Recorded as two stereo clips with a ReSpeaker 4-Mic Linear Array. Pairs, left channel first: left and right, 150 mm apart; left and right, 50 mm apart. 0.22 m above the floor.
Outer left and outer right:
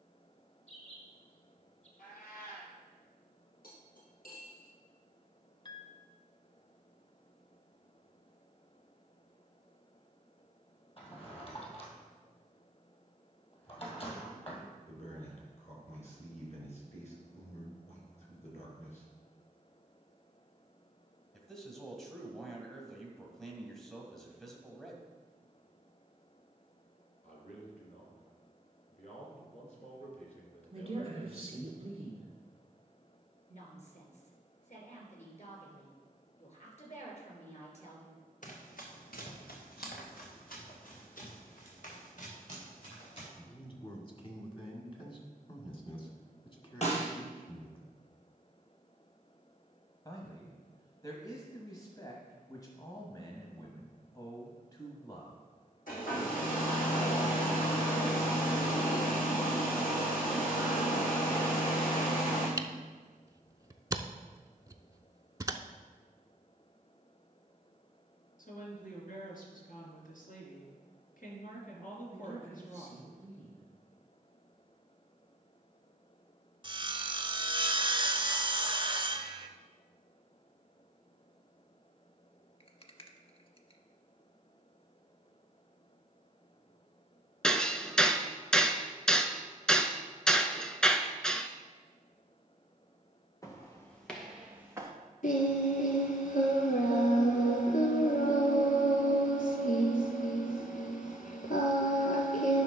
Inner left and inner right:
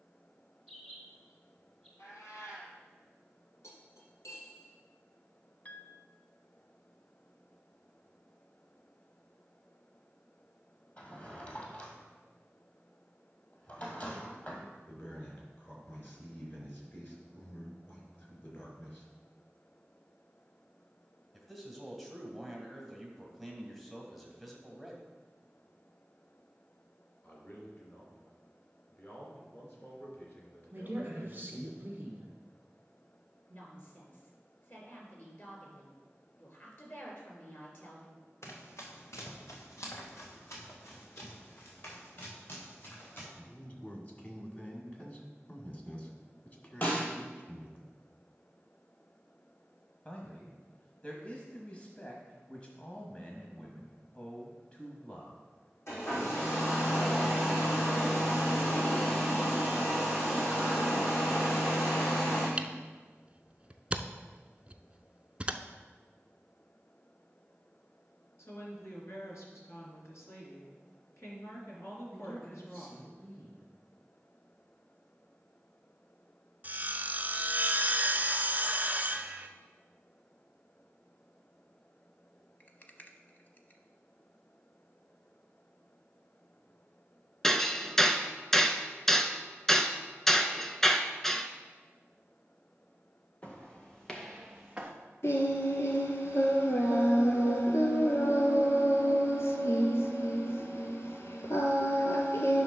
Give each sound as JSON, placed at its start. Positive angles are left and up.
{"t": 0.7, "sound": "a bird", "side_deg": 0, "distance_m": 2.5}
{"t": 2.0, "sound": "a cat meowing", "side_deg": 70, "distance_m": 3.0}
{"t": 3.6, "sound": "cutlery clinking", "side_deg": 80, "distance_m": 3.0}
{"t": 5.7, "sound": "a piano", "side_deg": 30, "distance_m": 0.7}
{"t": 11.0, "sound": "a drawer", "side_deg": 40, "distance_m": 2.0}
{"t": 14.9, "sound": "a man speaking", "side_deg": 50, "distance_m": 3.5}
{"t": 21.3, "sound": "a man speaking", "side_deg": 0, "distance_m": 1.6}
{"t": 27.2, "sound": "a man speaking", "side_deg": 50, "distance_m": 3.0}
{"t": 30.7, "sound": "a man speaking", "side_deg": -40, "distance_m": 1.5}
{"t": 33.5, "sound": "a woman speaking", "side_deg": 50, "distance_m": 3.0}
{"t": 38.4, "sound": "running footsteps", "side_deg": 60, "distance_m": 2.5}
{"t": 43.4, "sound": "a man speaking", "side_deg": 35, "distance_m": 1.7}
{"t": 46.8, "sound": "a snare drum", "side_deg": 50, "distance_m": 3.0}
{"t": 50.0, "sound": "a man speaking", "side_deg": 25, "distance_m": 1.2}
{"t": 55.9, "sound": "a hair dryer", "side_deg": 65, "distance_m": 4.0}
{"t": 62.6, "sound": "a camera shutter", "side_deg": -25, "distance_m": 0.5}
{"t": 68.4, "sound": "a woman speaking", "side_deg": 65, "distance_m": 3.0}
{"t": 72.1, "sound": "a man speaking", "side_deg": 55, "distance_m": 3.5}
{"t": 76.6, "sound": "sawing", "side_deg": -35, "distance_m": 0.6}
{"t": 82.6, "sound": "a rattle", "side_deg": 35, "distance_m": 0.7}
{"t": 87.4, "sound": "hammering", "side_deg": 5, "distance_m": 0.6}
{"t": 93.4, "sound": "footsteps", "side_deg": 20, "distance_m": 2.0}
{"t": 95.2, "sound": "singing", "side_deg": 65, "distance_m": 1.2}